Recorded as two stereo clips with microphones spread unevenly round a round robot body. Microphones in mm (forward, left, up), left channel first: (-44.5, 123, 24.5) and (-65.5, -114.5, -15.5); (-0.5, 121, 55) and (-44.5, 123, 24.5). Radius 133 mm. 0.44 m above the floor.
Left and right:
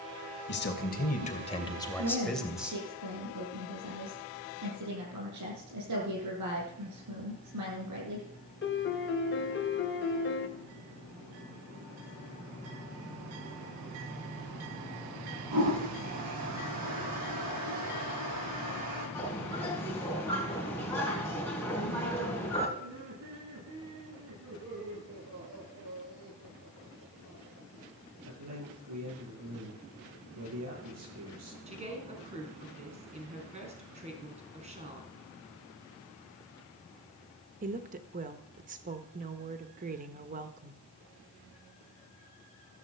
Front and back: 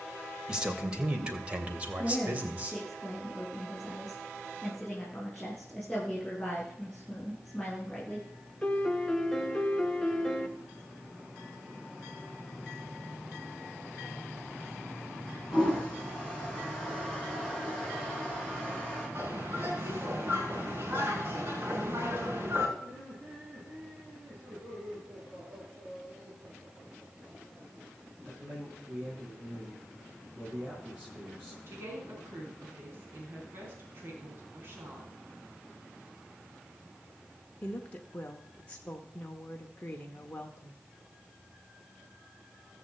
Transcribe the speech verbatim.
He still continued to attend to his Oh, wife's yeah, business. she explained, waving his eyes and sitting up on the chest, as though he had revived from a swoon, smiling brightly. At length we entered the room, where the atmosphere was... She gave her proof of this in her first treatment for Shah. He looked at Will, but spoke no word of greeting or welcome.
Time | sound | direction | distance
0.5 | a man speaking | 130° left | 3 m
2.0 | a woman speaking | 80° right | 8 m
8.6 | a piano | 110° left | 1.9 m
15.5 | a toilet flushing | 95° right | 9.5 m
19.1 | a bird | 170° left | 5 m
22.8 | laughter | 120° right | 8.5 m
28.2 | a man speaking | 110° right | 9.5 m
31.7 | a woman speaking | 155° right | 3.5 m
37.6 | a woman speaking | 95° right | 0.9 m